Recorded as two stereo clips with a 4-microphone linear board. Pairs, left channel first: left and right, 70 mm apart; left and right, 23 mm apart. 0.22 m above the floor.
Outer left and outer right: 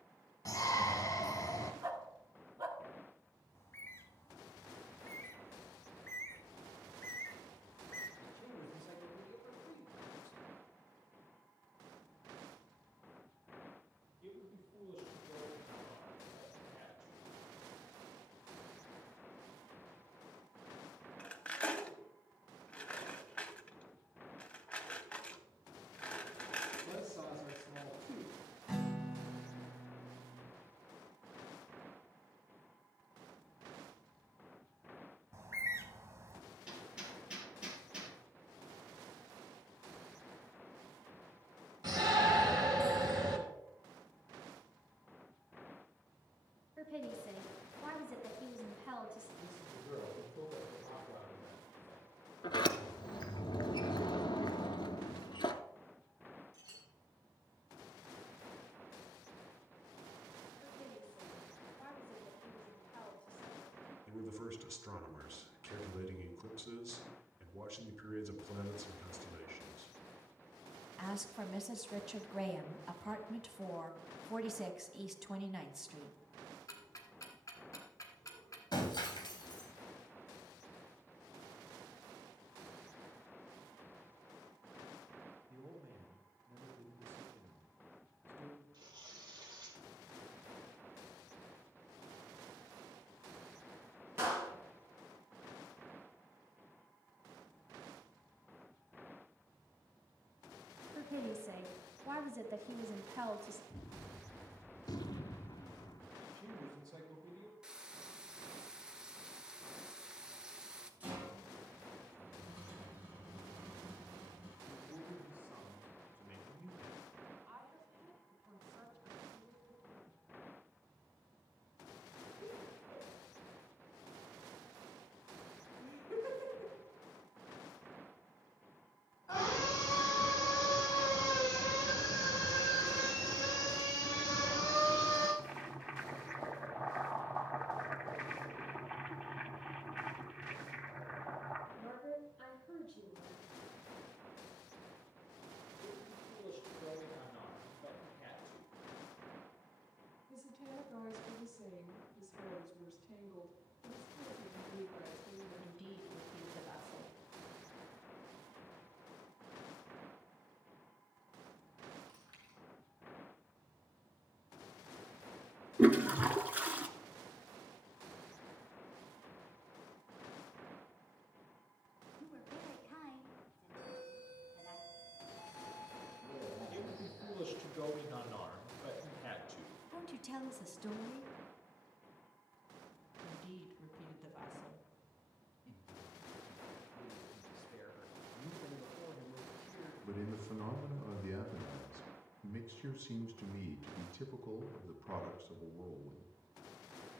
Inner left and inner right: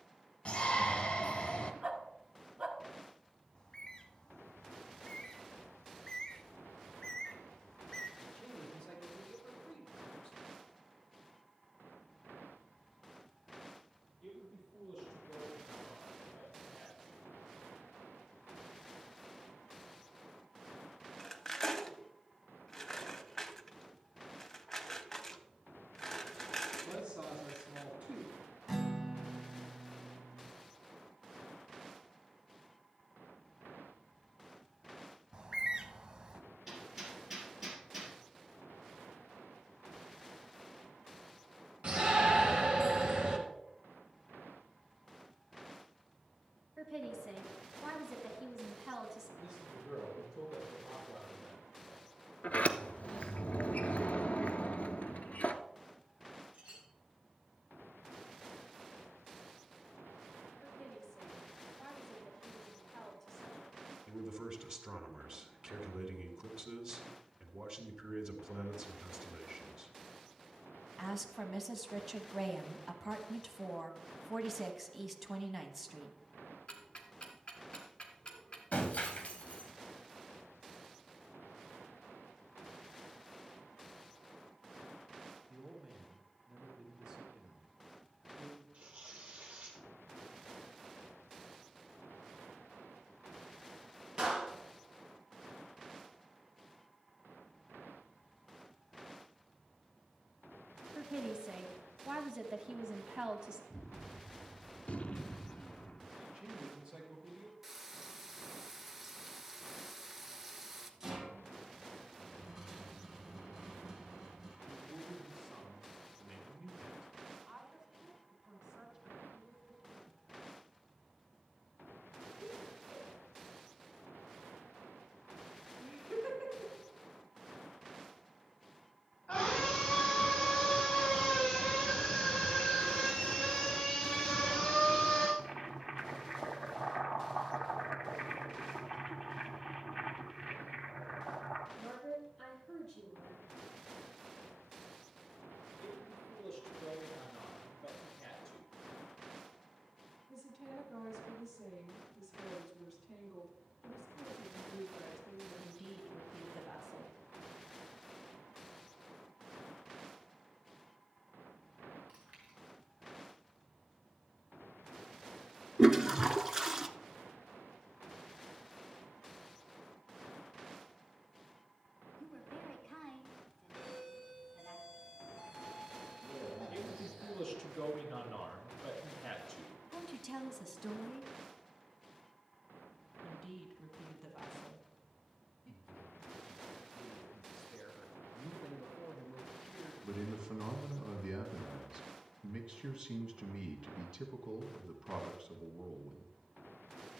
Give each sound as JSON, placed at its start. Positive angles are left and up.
{"t": 0.5, "sound": "a shout", "side_deg": 50, "distance_m": 1.4}
{"t": 1.8, "sound": "a dog barking", "side_deg": -50, "distance_m": 1.4}
{"t": 3.5, "sound": "a bird", "side_deg": 35, "distance_m": 0.8}
{"t": 8.2, "sound": "a man speaking", "side_deg": 35, "distance_m": 3.5}
{"t": 14.2, "sound": "a man speaking", "side_deg": -10, "distance_m": 5.0}
{"t": 21.2, "sound": "cutlery clinking", "side_deg": 15, "distance_m": 0.7}
{"t": 26.8, "sound": "a woman speaking", "side_deg": -50, "distance_m": 2.0}
{"t": 28.7, "sound": "a guitar", "side_deg": -10, "distance_m": 1.2}
{"t": 35.3, "sound": "a bird", "side_deg": -35, "distance_m": 0.7}
{"t": 36.7, "sound": "hammering", "side_deg": -10, "distance_m": 3.5}
{"t": 41.8, "sound": "a shout", "side_deg": -60, "distance_m": 2.5}
{"t": 46.8, "sound": "a woman speaking", "side_deg": -15, "distance_m": 2.5}
{"t": 49.4, "sound": "a man speaking", "side_deg": -30, "distance_m": 5.0}
{"t": 52.4, "sound": "a sliding door", "side_deg": 85, "distance_m": 0.6}
{"t": 56.5, "sound": "a clink", "side_deg": -60, "distance_m": 4.0}
{"t": 60.6, "sound": "a woman speaking", "side_deg": 20, "distance_m": 1.4}
{"t": 64.1, "sound": "a man speaking", "side_deg": -35, "distance_m": 1.6}
{"t": 71.0, "sound": "a woman speaking", "side_deg": -5, "distance_m": 1.3}
{"t": 76.7, "sound": "ticking", "side_deg": 45, "distance_m": 1.7}
{"t": 78.7, "sound": "breaking glass", "side_deg": 60, "distance_m": 2.5}
{"t": 85.5, "sound": "a man speaking", "side_deg": -30, "distance_m": 1.6}
{"t": 88.7, "sound": "tearing paper", "side_deg": -65, "distance_m": 3.0}
{"t": 94.2, "sound": "a clap", "side_deg": -30, "distance_m": 4.5}
{"t": 101.0, "sound": "a woman speaking", "side_deg": -35, "distance_m": 1.2}
{"t": 103.7, "sound": "a gunshot", "side_deg": 60, "distance_m": 0.5}
{"t": 106.2, "sound": "a man speaking", "side_deg": -45, "distance_m": 3.5}
{"t": 107.6, "sound": "frying", "side_deg": -10, "distance_m": 1.0}
{"t": 111.0, "sound": "a rattle", "side_deg": -20, "distance_m": 3.0}
{"t": 114.7, "sound": "a man speaking", "side_deg": -20, "distance_m": 2.5}
{"t": 117.5, "sound": "a woman speaking", "side_deg": -35, "distance_m": 2.5}
{"t": 122.4, "sound": "laughter", "side_deg": -50, "distance_m": 5.0}
{"t": 129.3, "sound": "a scream", "side_deg": 50, "distance_m": 3.0}
{"t": 135.4, "sound": "boiling", "side_deg": -10, "distance_m": 0.9}
{"t": 141.8, "sound": "a woman speaking", "side_deg": 15, "distance_m": 6.5}
{"t": 145.8, "sound": "a man speaking", "side_deg": 20, "distance_m": 4.5}
{"t": 150.3, "sound": "a woman speaking", "side_deg": -5, "distance_m": 5.5}
{"t": 155.6, "sound": "a woman speaking", "side_deg": -5, "distance_m": 1.4}
{"t": 162.1, "sound": "chewing", "side_deg": -70, "distance_m": 3.0}
{"t": 165.8, "sound": "a toilet flushing", "side_deg": -20, "distance_m": 0.7}
{"t": 172.2, "sound": "a woman speaking", "side_deg": 20, "distance_m": 1.3}
{"t": 173.8, "sound": "a doorbell", "side_deg": -35, "distance_m": 4.0}
{"t": 176.7, "sound": "a man speaking", "side_deg": 15, "distance_m": 2.5}
{"t": 179.9, "sound": "a woman speaking", "side_deg": 0, "distance_m": 1.3}
{"t": 183.2, "sound": "a woman speaking", "side_deg": 0, "distance_m": 1.6}
{"t": 185.7, "sound": "a man speaking", "side_deg": 15, "distance_m": 3.0}
{"t": 190.0, "sound": "a man speaking", "side_deg": -35, "distance_m": 1.7}